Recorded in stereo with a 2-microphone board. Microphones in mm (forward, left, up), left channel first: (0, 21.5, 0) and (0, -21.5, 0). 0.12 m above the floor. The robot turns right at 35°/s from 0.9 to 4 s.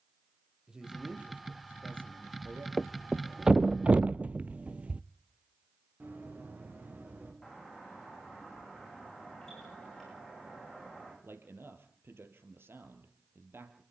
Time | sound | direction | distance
0.7 | a man speaking | 160° right | 4 m
2.8 | a thud | 10° left (ahead or behind) | 0.5 m
6.0 | running footsteps | 40° right (ahead or behind) | 9 m
7.4 | a doorbell | 15° left (ahead or behind) | 9.5 m
11.2 | a man speaking | 65° right (ahead or behind) | 3.5 m